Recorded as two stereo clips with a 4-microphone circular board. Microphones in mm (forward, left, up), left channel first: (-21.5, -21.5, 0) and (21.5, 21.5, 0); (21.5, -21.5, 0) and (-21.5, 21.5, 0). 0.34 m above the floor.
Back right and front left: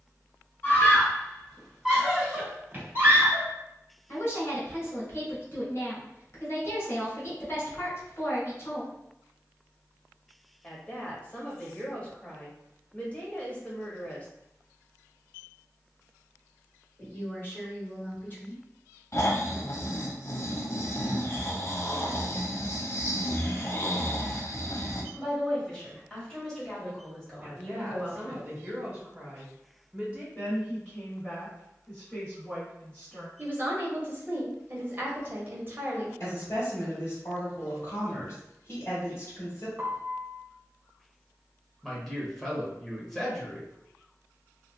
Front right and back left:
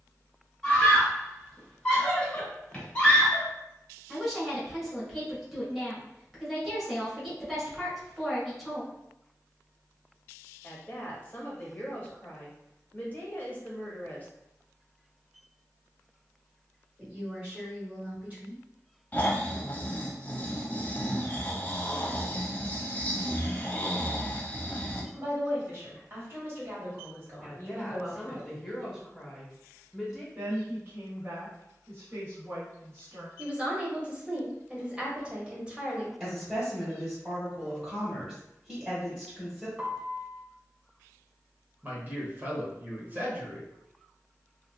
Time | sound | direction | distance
0.6 | a scream | 125° right | 1.0 m
4.1 | a woman speaking | 135° right | 1.6 m
10.6 | a woman speaking | 85° right | 1.1 m
17.0 | a woman speaking | 170° right | 1.9 m
19.1 | snoring | 105° right | 0.6 m
25.1 | a woman speaking | 155° left | 1.8 m
27.4 | a woman speaking | 60° left | 1.2 m
30.4 | a woman speaking | 165° left | 1.3 m
33.4 | a woman speaking | 75° left | 1.0 m
36.2 | a woman speaking | 155° right | 1.5 m
39.8 | a piano | 75° left | 0.6 m
41.8 | a man speaking | 145° left | 0.9 m